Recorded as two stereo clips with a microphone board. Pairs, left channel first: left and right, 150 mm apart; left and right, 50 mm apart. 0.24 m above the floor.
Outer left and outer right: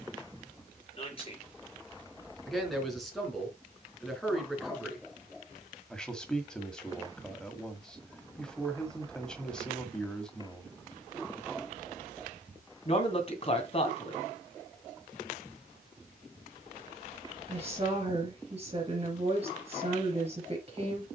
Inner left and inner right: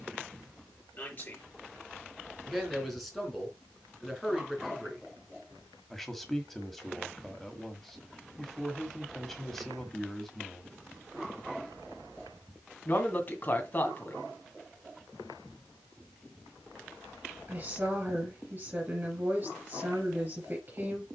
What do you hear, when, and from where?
1.0 s a man speaking: 40° left (ahead or behind), 4.5 m
2.5 s a man speaking: centre (ahead or behind), 3.5 m
5.9 s a man speaking: 5° left (ahead or behind), 1.6 m
12.8 s a man speaking: 40° left (ahead or behind), 2 m
17.5 s a woman speaking: 35° right (ahead or behind), 3.5 m